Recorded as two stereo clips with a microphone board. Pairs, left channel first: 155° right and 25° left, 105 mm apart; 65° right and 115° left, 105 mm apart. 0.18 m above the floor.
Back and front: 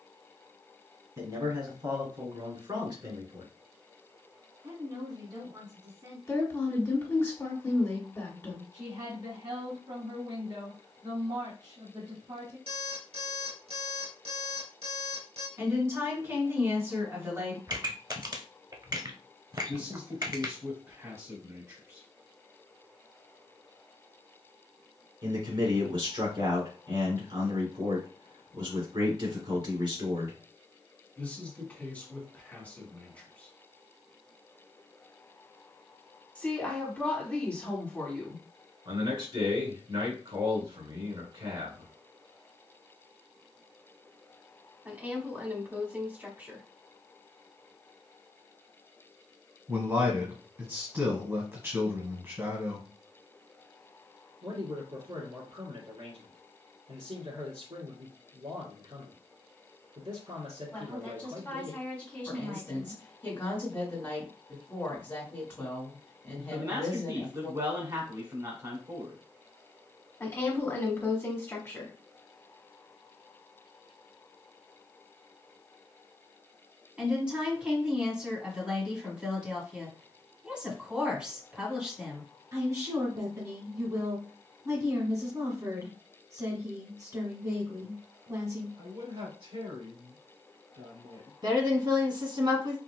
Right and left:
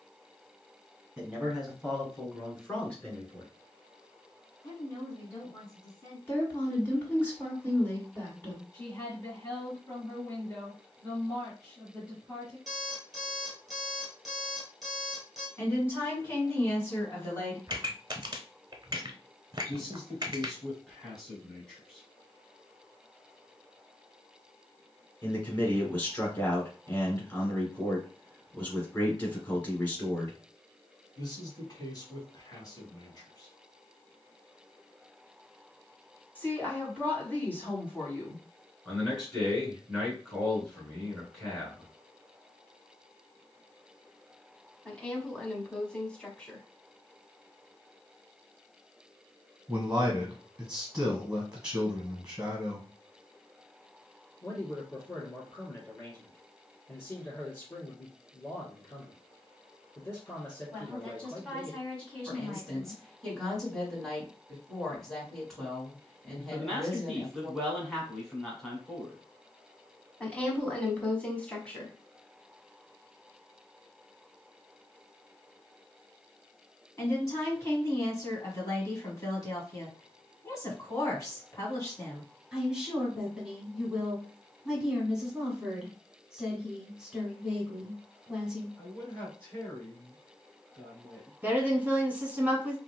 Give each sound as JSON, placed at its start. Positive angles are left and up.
{"t": 1.2, "sound": "a man speaking", "azimuth_deg": 40, "distance_m": 1.7}
{"t": 4.6, "sound": "a woman speaking", "azimuth_deg": -20, "distance_m": 2.0}
{"t": 6.3, "sound": "a woman speaking", "azimuth_deg": -120, "distance_m": 1.9}
{"t": 8.7, "sound": "a woman speaking", "azimuth_deg": -5, "distance_m": 2.5}
{"t": 12.7, "sound": "an alarm clock", "azimuth_deg": 25, "distance_m": 1.9}
{"t": 15.6, "sound": "a woman speaking", "azimuth_deg": -20, "distance_m": 1.9}
{"t": 17.7, "sound": "a pop", "azimuth_deg": 70, "distance_m": 0.6}
{"t": 19.7, "sound": "a man speaking", "azimuth_deg": 15, "distance_m": 1.4}
{"t": 25.2, "sound": "a man speaking", "azimuth_deg": 0, "distance_m": 2.0}
{"t": 31.2, "sound": "a man speaking", "azimuth_deg": -90, "distance_m": 1.3}
{"t": 36.4, "sound": "a woman speaking", "azimuth_deg": -105, "distance_m": 1.6}
{"t": 38.9, "sound": "a man speaking", "azimuth_deg": 20, "distance_m": 2.5}
{"t": 44.9, "sound": "a woman speaking", "azimuth_deg": -10, "distance_m": 1.0}
{"t": 49.7, "sound": "a man speaking", "azimuth_deg": 50, "distance_m": 1.5}
{"t": 54.4, "sound": "a man speaking", "azimuth_deg": -5, "distance_m": 2.5}
{"t": 60.7, "sound": "a woman speaking", "azimuth_deg": -115, "distance_m": 1.6}
{"t": 62.2, "sound": "a woman speaking", "azimuth_deg": -150, "distance_m": 1.5}
{"t": 66.5, "sound": "a man speaking", "azimuth_deg": 15, "distance_m": 1.3}
{"t": 70.2, "sound": "a woman speaking", "azimuth_deg": -130, "distance_m": 1.3}
{"t": 77.0, "sound": "a woman speaking", "azimuth_deg": -50, "distance_m": 1.5}
{"t": 82.5, "sound": "a woman speaking", "azimuth_deg": 35, "distance_m": 1.1}
{"t": 88.8, "sound": "a man speaking", "azimuth_deg": 0, "distance_m": 2.5}
{"t": 91.4, "sound": "a woman speaking", "azimuth_deg": 45, "distance_m": 1.4}